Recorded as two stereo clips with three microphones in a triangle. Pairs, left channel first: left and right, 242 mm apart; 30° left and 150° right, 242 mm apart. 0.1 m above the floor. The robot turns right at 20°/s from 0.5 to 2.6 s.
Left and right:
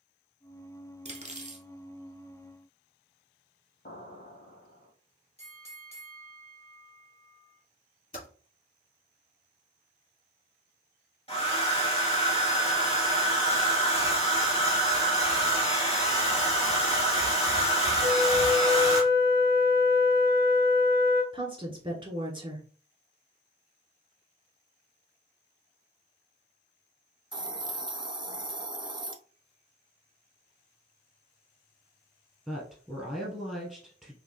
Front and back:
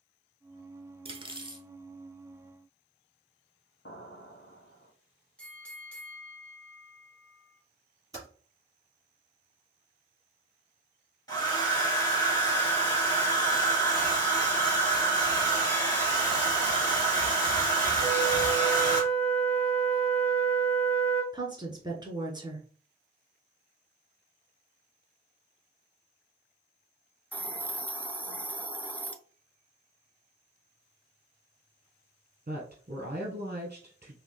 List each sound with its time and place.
1.1 s cutlery clinking: 110° right, 0.7 m; by 1.6 s 100° right, 0.7 m
3.9 s an explosion: 50° left, 1.3 m
5.4 s a bell: 50° right, 1.1 m
8.1 s typing on a keyboard: 135° left, 3 m
11.3 s a hair dryer: 85° left, 1.7 m
18.0 s a flute: 55° right, 1.0 m
21.3 s a woman speaking: 115° right, 1.2 m
27.3 s a hiss: 45° right, 0.5 m
32.5 s a woman speaking: 175° left, 1.5 m